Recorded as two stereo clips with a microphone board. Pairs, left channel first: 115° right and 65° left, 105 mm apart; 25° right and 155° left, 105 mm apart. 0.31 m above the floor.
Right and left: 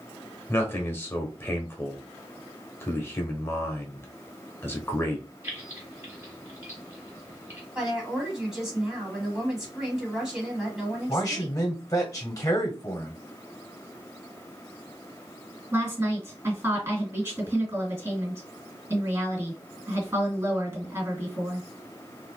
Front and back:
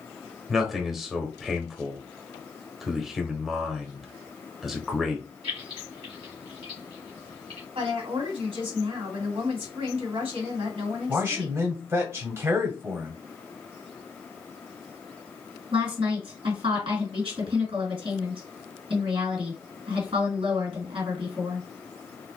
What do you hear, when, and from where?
0.5 s a man speaking: 120° right, 0.9 m
5.4 s keys jangling: 135° left, 2.5 m
7.8 s a woman speaking: 150° left, 2 m
11.1 s a man speaking: 150° right, 1.3 m
15.7 s a woman speaking: 135° left, 2.5 m